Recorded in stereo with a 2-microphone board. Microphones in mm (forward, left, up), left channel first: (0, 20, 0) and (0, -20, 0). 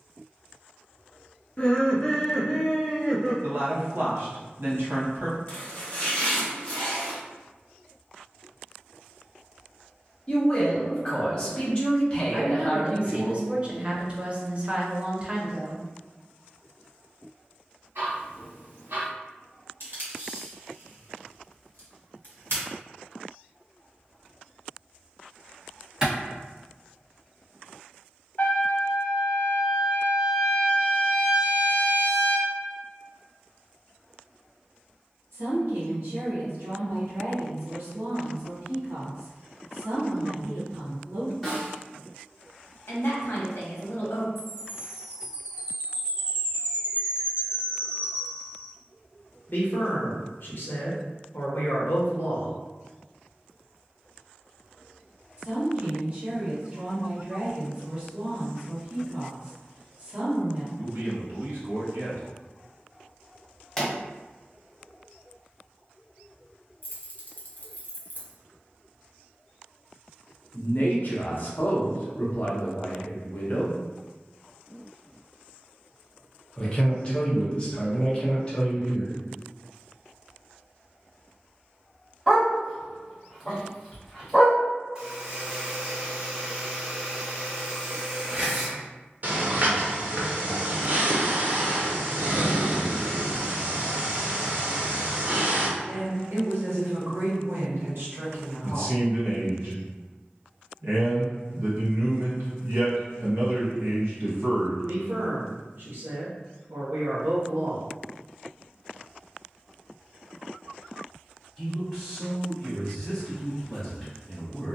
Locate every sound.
1.6 s laughter: 30° left (ahead or behind), 0.6 m; by 3.3 s 20° right (ahead or behind), 1.3 m
3.4 s a woman speaking: 70° right (ahead or behind), 0.9 m
5.5 s chopping: 30° left (ahead or behind), 0.9 m
10.3 s a man speaking: 20° left (ahead or behind), 1.0 m
12.3 s a woman speaking: 30° right (ahead or behind), 0.6 m
17.9 s ticking: 80° right, 1.0 m
19.8 s tape being pulled: 80° right, 1.4 m
26.0 s a clap: 20° right (ahead or behind), 1.5 m
28.4 s a trumpet: 40° left (ahead or behind), 0.7 m
35.3 s a woman speaking: 85° right, 0.8 m
41.4 s a snare drum: centre (ahead or behind), 1.0 m
42.9 s a woman speaking: 80° left, 0.8 m
44.4 s a chime: 35° right (ahead or behind), 1.4 m
49.5 s a man speaking: 55° left (ahead or behind), 0.8 m
55.4 s a woman speaking: 35° right (ahead or behind), 1.1 m
60.8 s a man speaking: 80° right, 1.3 m
63.8 s a pop: 10° left (ahead or behind), 1.1 m
66.8 s keys jangling: 45° left (ahead or behind), 0.6 m
70.5 s a man speaking: 50° left (ahead or behind), 0.6 m
76.6 s a man speaking: 25° left (ahead or behind), 0.8 m
82.3 s a dog barking: 5° right (ahead or behind), 1.5 m
85.0 s a buzzer: 20° right (ahead or behind), 1.7 m
89.2 s breathing: 45° right (ahead or behind), 0.6 m
95.8 s a woman speaking: 75° right (ahead or behind), 1.1 m
98.6 s a man speaking: 85° right, 1.2 m
104.8 s a man speaking: 85° right, 0.8 m
111.6 s a man speaking: 5° left (ahead or behind), 1.1 m